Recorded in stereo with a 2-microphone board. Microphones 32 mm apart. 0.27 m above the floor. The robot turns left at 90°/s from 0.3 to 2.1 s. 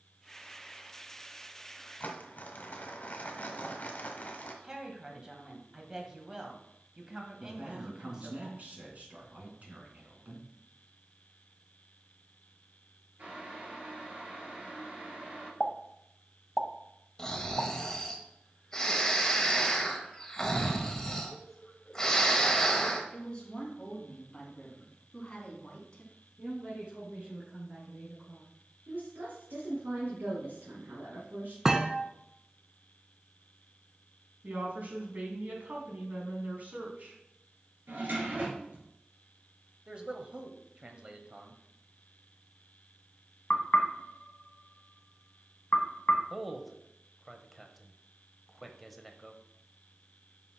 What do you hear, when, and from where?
2.0 s crumpling: 60° left (ahead or behind), 1.5 m; by 4.5 s 55° left (ahead or behind), 1.5 m
4.6 s a woman speaking: 20° right (ahead or behind), 1.6 m
7.4 s a man speaking: 50° right (ahead or behind), 3 m
13.2 s boiling: 50° right (ahead or behind), 3.5 m
15.6 s a pop: 50° left (ahead or behind), 0.9 m
17.2 s snoring: 20° left (ahead or behind), 1.2 m
23.1 s a woman speaking: 25° left (ahead or behind), 3 m
26.4 s a woman speaking: 40° right (ahead or behind), 3 m
28.9 s a woman speaking: 75° right (ahead or behind), 3.5 m
31.6 s a thud: 15° right (ahead or behind), 0.8 m
34.4 s a woman speaking: 55° right (ahead or behind), 2.5 m
37.9 s a drawer: 70° right (ahead or behind), 3 m
39.9 s a man speaking: 30° right (ahead or behind), 1.1 m
43.5 s knocking: 50° left (ahead or behind), 1.2 m
46.3 s a man speaking: centre (ahead or behind), 0.9 m